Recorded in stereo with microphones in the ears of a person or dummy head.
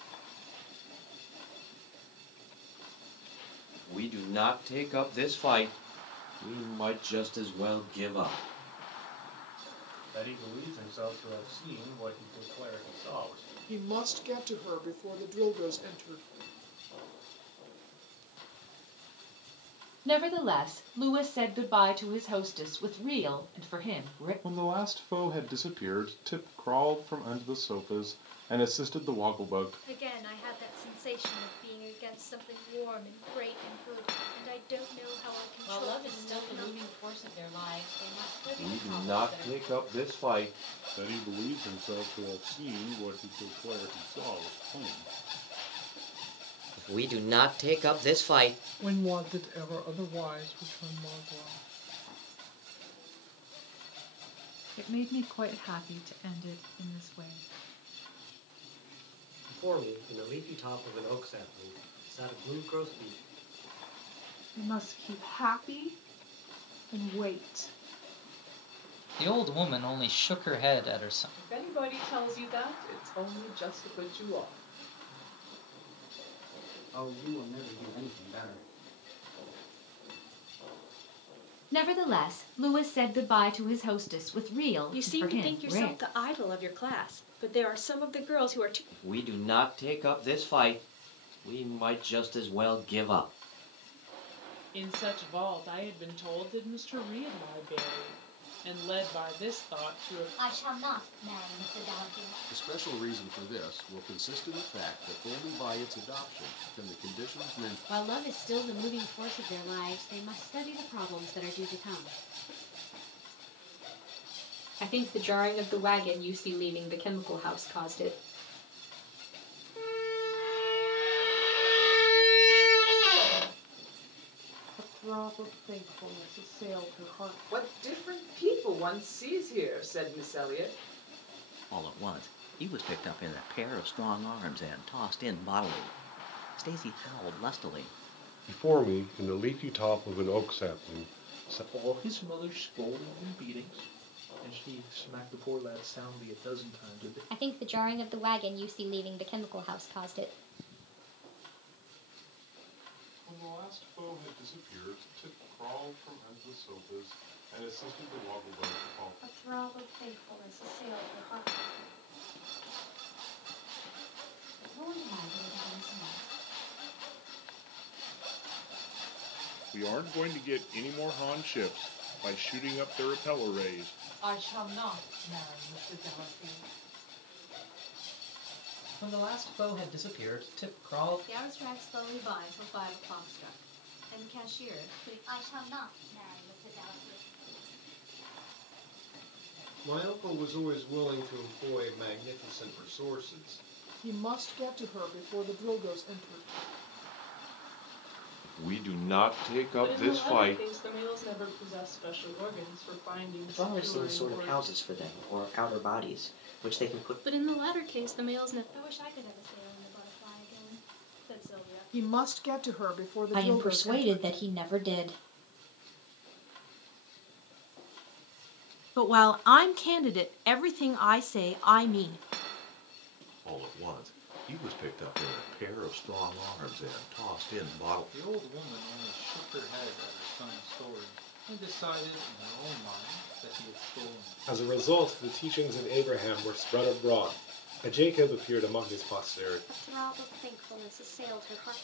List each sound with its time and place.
3.8 s a man speaking: 65° left (ahead or behind), 1.6 m; by 8.4 s 60° right (ahead or behind), 1.3 m
10.1 s a man speaking: 15° right (ahead or behind), 2.5 m
13.7 s a woman speaking: 40° right (ahead or behind), 0.8 m
20.1 s a woman speaking: 20° right (ahead or behind), 1.3 m
24.4 s a man speaking: 15° right (ahead or behind), 0.6 m
29.9 s a woman speaking: 50° left (ahead or behind), 1.3 m
35.7 s a woman speaking: 40° left (ahead or behind), 2.5 m
38.5 s a man speaking: 15° right (ahead or behind), 0.7 m
41.0 s a man speaking: 25° right (ahead or behind), 0.5 m
46.8 s a man speaking: 55° right (ahead or behind), 0.7 m
48.8 s a woman speaking: 10° right (ahead or behind), 0.6 m
54.8 s a woman speaking: 65° left (ahead or behind), 0.8 m
59.5 s a man speaking: 80° right, 1.7 m
64.6 s a woman speaking: 20° left (ahead or behind), 1.2 m
69.2 s a man speaking: 25° left (ahead or behind), 0.8 m
71.4 s a woman speaking: 50° left (ahead or behind), 2.5 m
76.9 s a man speaking: 55° left (ahead or behind), 3 m
81.7 s a woman speaking: 70° left (ahead or behind), 0.9 m
84.9 s a woman speaking: 55° left (ahead or behind), 1.1 m
88.9 s a man speaking: 55° left (ahead or behind), 1.0 m
94.7 s a woman speaking: 25° right (ahead or behind), 0.9 m
100.4 s a woman speaking: 25° right (ahead or behind), 3 m
102.5 s a man speaking: 25° left (ahead or behind), 0.9 m
107.9 s a woman speaking: 50° left (ahead or behind), 1.0 m
114.8 s a woman speaking: 50° left (ahead or behind), 2 m
119.8 s a squeak: 10° left (ahead or behind), 0.7 m
124.8 s a woman speaking: 20° right (ahead or behind), 1.3 m
127.5 s a woman speaking: 10° right (ahead or behind), 2.5 m
131.7 s a man speaking: 45° left (ahead or behind), 0.5 m
138.5 s a man speaking: 10° left (ahead or behind), 0.6 m
141.7 s a man speaking: 30° right (ahead or behind), 1.1 m
147.3 s a woman speaking: 25° right (ahead or behind), 0.5 m
153.3 s a man speaking: 30° right (ahead or behind), 2.5 m
159.2 s a woman speaking: 80° left, 2 m
164.7 s a woman speaking: 25° right (ahead or behind), 3 m
169.7 s a man speaking: 45° left (ahead or behind), 0.5 m
174.2 s a woman speaking: 25° right (ahead or behind), 3 m
179.0 s a man speaking: 45° left (ahead or behind), 1.3 m
181.3 s a woman speaking: 70° left (ahead or behind), 2.5 m
185.3 s a woman speaking: 15° right (ahead or behind), 2.5 m
189.8 s a man speaking: 65° right (ahead or behind), 1.1 m
194.0 s a woman speaking: 25° right (ahead or behind), 1.1 m
198.4 s a man speaking: 40° left (ahead or behind), 0.8 m
199.8 s a woman speaking: 50° left (ahead or behind), 3 m
203.5 s a man speaking: 45° left (ahead or behind), 1.8 m
207.2 s a woman speaking: 65° right (ahead or behind), 0.9 m
208.7 s a woman speaking: 70° left (ahead or behind), 2 m
211.9 s a woman speaking: 75° left (ahead or behind), 0.8 m
213.3 s a woman speaking: 25° right (ahead or behind), 1.0 m
219.0 s a woman speaking: 85° left, 0.5 m
223.4 s a man speaking: 45° right (ahead or behind), 0.9 m
228.1 s a man speaking: 50° right (ahead or behind), 0.9 m
234.5 s a man speaking: 40° left (ahead or behind), 0.9 m
239.7 s a woman speaking: 40° right (ahead or behind), 0.6 m